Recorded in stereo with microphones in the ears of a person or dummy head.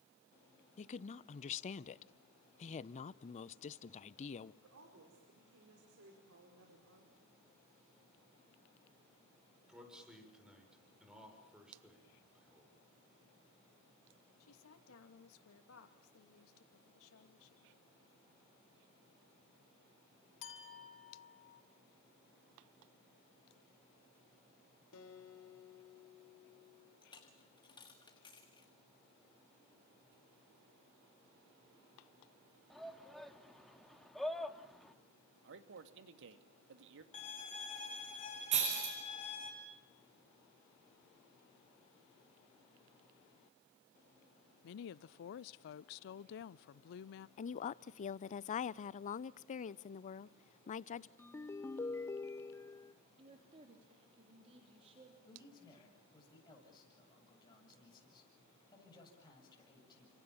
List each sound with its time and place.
0.8 s a woman speaking: 40° left (ahead or behind), 0.8 m
4.6 s a woman speaking: 80° right, 4.5 m
9.7 s a man speaking: 5° right (ahead or behind), 6.5 m
14.4 s a woman speaking: 85° left, 3 m
20.4 s a clink: 65° left (ahead or behind), 3 m
24.9 s a guitar: 85° left, 3 m
27.0 s a dropped coin: 20° left (ahead or behind), 1.4 m
32.7 s a shout: centre (ahead or behind), 2.5 m
35.4 s a man speaking: 70° right (ahead or behind), 2 m
37.1 s a violin: 35° left (ahead or behind), 4 m
38.5 s breaking glass: 30° right (ahead or behind), 4 m
44.6 s a woman speaking: 60° left (ahead or behind), 0.6 m
47.4 s a woman speaking: 35° left (ahead or behind), 0.6 m
51.2 s a ringtone: 10° left (ahead or behind), 0.6 m
53.2 s a woman speaking: 35° right (ahead or behind), 3 m
55.2 s a man speaking: 25° left (ahead or behind), 8.5 m